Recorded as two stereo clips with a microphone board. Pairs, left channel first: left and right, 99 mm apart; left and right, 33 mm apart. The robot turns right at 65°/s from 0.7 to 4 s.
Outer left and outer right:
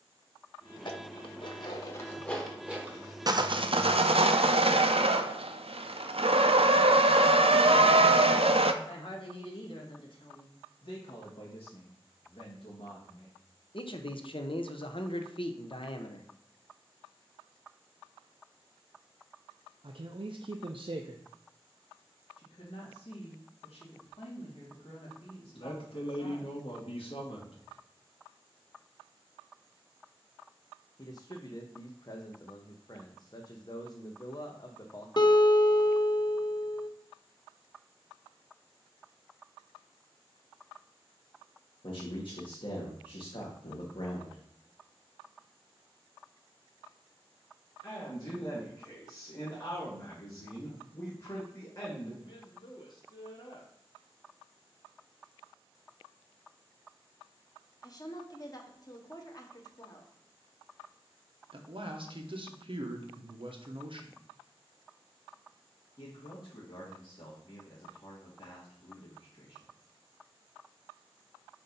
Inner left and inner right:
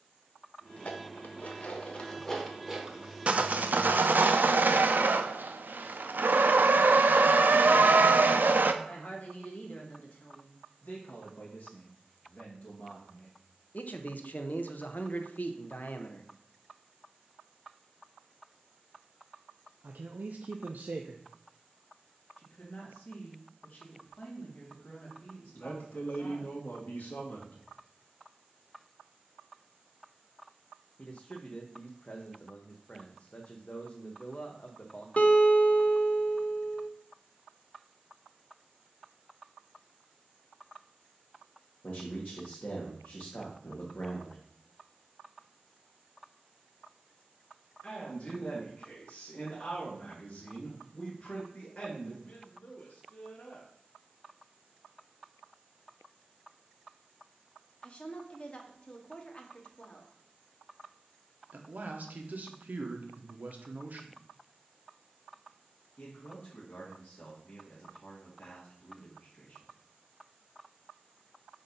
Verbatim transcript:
I hardly needed either of them to tell me. They call it by this name, vento macne. Each of these chimneys was a hundred feet in diameter. I can at least keep them sacred. She could not see, but she could plainly hear the groan of bees. Let the Lady Noma be summoned. He distributed these presents among his friends, such as those in the villa of the Balkans. When she reached its stem, she stopped and looked round. And in any case, in our magazine, we print the end of his newest dinner. I shall not get it up till a quarter after twelve. At last he disappeared in the Western Ocean. He had grown to regard himself merely as a part of a vast blue demonstration.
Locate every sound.
0.8 s dishes clattering: 50° left (ahead or behind), 1.1 m; by 3.2 s 35° right (ahead or behind), 1.1 m
3.3 s sawing: 135° right, 0.5 m; by 8.7 s 90° right, 0.5 m
8.8 s a woman speaking: 55° left (ahead or behind), 1.7 m
10.8 s a man speaking: 65° left (ahead or behind), 1.5 m
13.7 s a man speaking: 60° left (ahead or behind), 0.8 m
19.8 s a man speaking: 60° right (ahead or behind), 0.5 m
22.4 s a woman speaking: 75° left (ahead or behind), 2.5 m
25.5 s a man speaking: 60° left (ahead or behind), 1.8 m
31.0 s a man speaking: 40° left (ahead or behind), 0.7 m
35.2 s a guitar: 45° left (ahead or behind), 0.7 m
41.8 s a man speaking: 55° left (ahead or behind), 1.5 m
47.8 s a man speaking: 35° left (ahead or behind), 2 m
52.2 s a woman speaking: 50° left (ahead or behind), 2.5 m
57.8 s a woman speaking: 40° left (ahead or behind), 1.2 m
61.5 s a man speaking: 60° right (ahead or behind), 1.1 m
66.0 s a man speaking: 55° left (ahead or behind), 1.8 m